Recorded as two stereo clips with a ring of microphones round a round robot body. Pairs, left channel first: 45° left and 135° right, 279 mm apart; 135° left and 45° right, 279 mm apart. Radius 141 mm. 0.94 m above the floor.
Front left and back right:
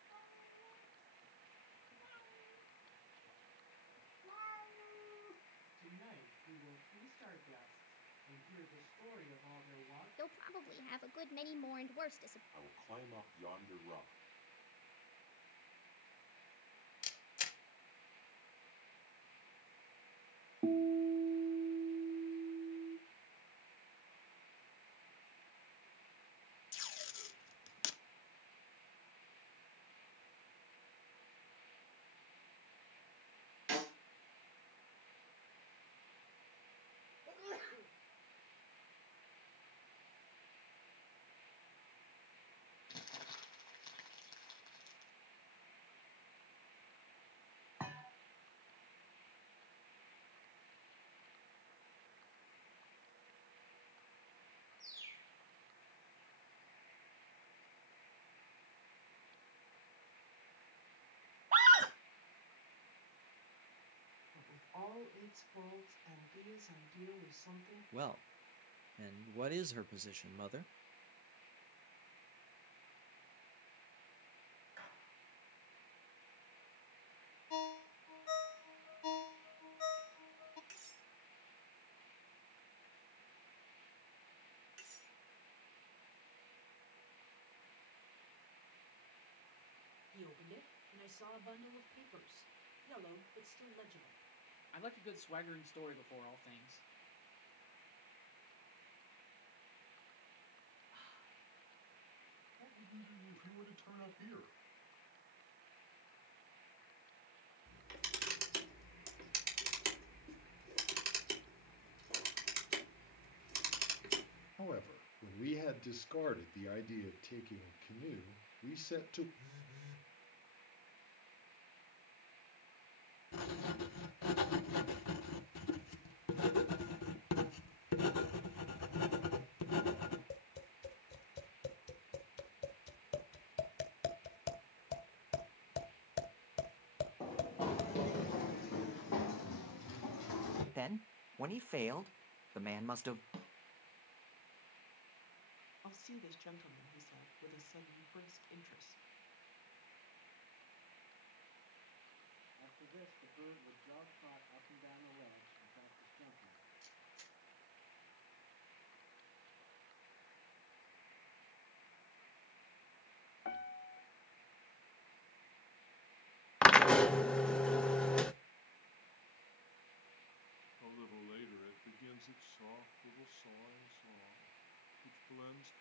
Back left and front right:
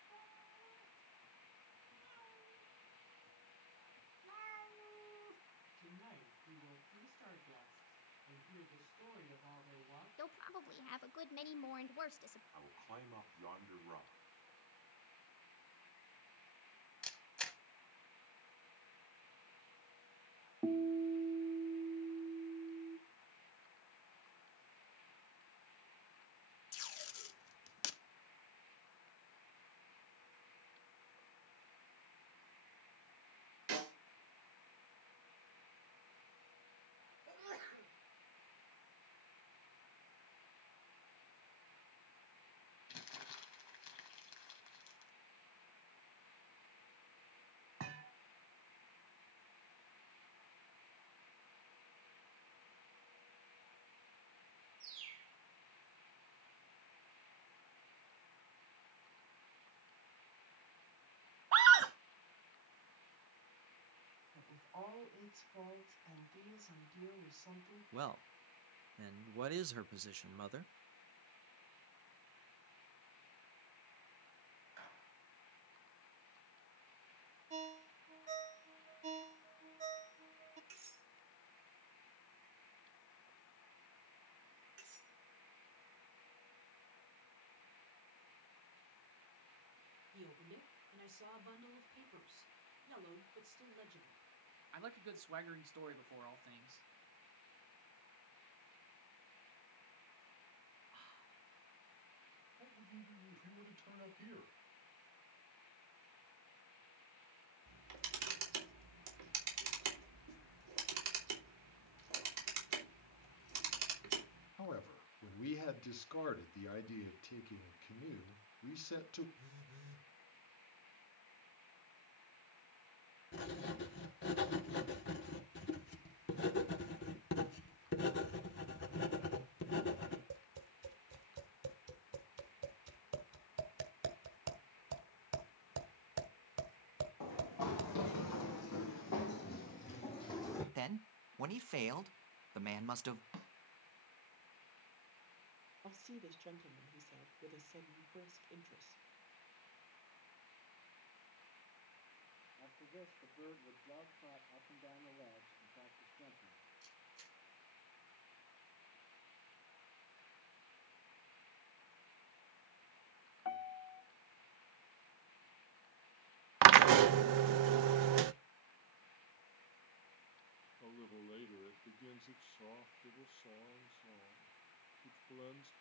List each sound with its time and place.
0.1 s a cat meowing: 85° right, 4 m; by 5.4 s 45° right, 1.7 m
5.8 s a woman speaking: 80° right, 5 m
10.2 s a woman speaking: 100° left, 0.5 m
12.5 s a man speaking: 70° right, 2.5 m
17.0 s a camera shutter: 50° left, 0.8 m
20.6 s a guitar: 115° right, 0.6 m
26.7 s tape being pulled: 95° left, 0.6 m
33.7 s a snare drum: 85° right, 4 m
37.3 s a sneeze: 70° right, 3 m
42.9 s crumpling: 120° left, 1.9 m
47.8 s a thud: 55° right, 1.0 m
54.8 s a bird: 60° right, 0.8 m
61.5 s a scream: 75° right, 0.6 m
64.3 s a woman speaking: 80° right, 6 m
67.9 s a man speaking: 75° right, 0.5 m
74.8 s a gunshot: 80° right, 8.5 m
77.5 s a ringtone: 20° left, 0.7 m
80.7 s cutlery clinking: 115° right, 3.5 m
84.8 s cutlery clinking: 95° right, 6.5 m
90.1 s a woman speaking: 95° right, 3.5 m
94.7 s a man speaking: 20° right, 1.4 m
100.9 s whispering: 80° right, 3.5 m
102.6 s a man speaking: 105° right, 4 m
107.7 s a camera shutter: 75° right, 4 m
114.6 s a man speaking: 105° left, 1.6 m
119.4 s a phone buzzing: 95° right, 6 m
123.3 s writing: 80° left, 1.3 m
130.3 s tapping: 10° right, 1.4 m
137.2 s running footsteps: 120° left, 2.5 m; by 140.7 s 55° left, 1.9 m
140.8 s a man speaking: 55° right, 0.8 m
143.3 s a snare drum: 65° right, 1.7 m
145.8 s a woman speaking: 20° left, 1.4 m
152.6 s a man speaking: 145° right, 2 m
156.8 s a camera shutter: 85° right, 6.5 m
163.4 s a piano: 100° left, 1.1 m
166.6 s a drill: 40° right, 0.6 m
170.8 s a man speaking: 65° left, 1.2 m